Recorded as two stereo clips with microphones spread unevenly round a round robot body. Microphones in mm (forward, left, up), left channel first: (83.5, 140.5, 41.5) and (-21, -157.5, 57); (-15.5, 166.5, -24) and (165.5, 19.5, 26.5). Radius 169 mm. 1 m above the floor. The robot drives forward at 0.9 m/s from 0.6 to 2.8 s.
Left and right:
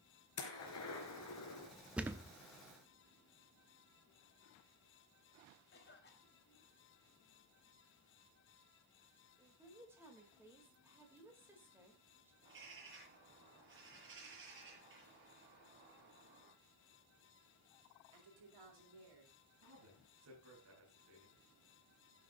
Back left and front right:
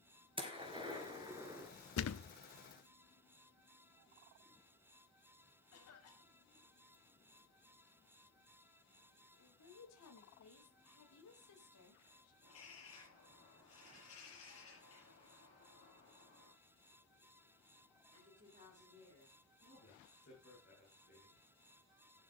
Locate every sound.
0.4 s a gunshot: 25° left, 3.5 m; by 1.7 s 35° left, 3 m
2.0 s a thud: 165° left, 0.5 m; by 2.4 s 175° left, 0.8 m
5.7 s a cough: 130° left, 4.5 m
9.4 s a woman speaking: 165° left, 3.5 m
12.4 s a bird: 165° right, 7.5 m
18.1 s a woman speaking: 110° right, 6 m
19.6 s a woman speaking: 160° right, 9.5 m